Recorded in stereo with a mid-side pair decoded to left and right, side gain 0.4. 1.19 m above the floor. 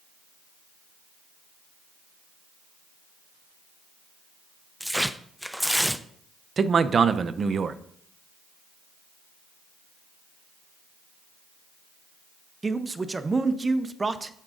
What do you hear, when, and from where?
4.8 s tearing paper: straight ahead, 0.5 m
6.6 s a man speaking: 45° right, 0.6 m
12.6 s a man speaking: 25° right, 0.7 m